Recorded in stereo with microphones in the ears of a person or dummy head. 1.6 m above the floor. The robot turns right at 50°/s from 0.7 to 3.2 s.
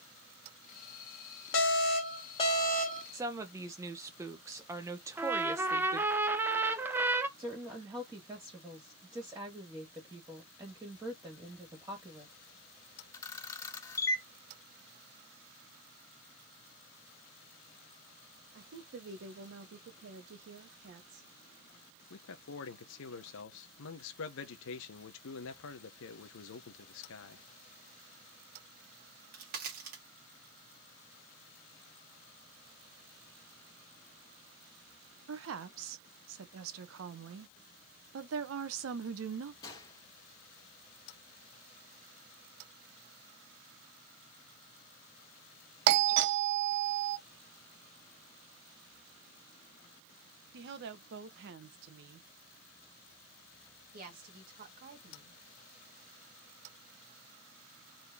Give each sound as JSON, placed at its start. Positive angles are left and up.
{"t": 1.5, "sound": "an alarm", "azimuth_deg": 105, "distance_m": 1.7}
{"t": 3.1, "sound": "a woman speaking", "side_deg": -20, "distance_m": 1.1}
{"t": 5.2, "sound": "a trumpet", "side_deg": -10, "distance_m": 0.8}
{"t": 7.4, "sound": "a woman speaking", "side_deg": -15, "distance_m": 2.0}
{"t": 13.1, "sound": "a camera shutter", "side_deg": 15, "distance_m": 0.7}
{"t": 18.6, "sound": "a woman speaking", "side_deg": -60, "distance_m": 1.0}
{"t": 22.1, "sound": "a man speaking", "side_deg": 70, "distance_m": 0.8}
{"t": 29.0, "sound": "a crack", "side_deg": -50, "distance_m": 1.7}
{"t": 35.3, "sound": "a woman speaking", "side_deg": -75, "distance_m": 1.0}
{"t": 39.6, "sound": "a gunshot", "side_deg": 25, "distance_m": 1.7}
{"t": 45.9, "sound": "a doorbell", "side_deg": -60, "distance_m": 0.5}
{"t": 50.5, "sound": "a woman speaking", "side_deg": -60, "distance_m": 1.0}
{"t": 53.9, "sound": "a woman speaking", "side_deg": -50, "distance_m": 1.9}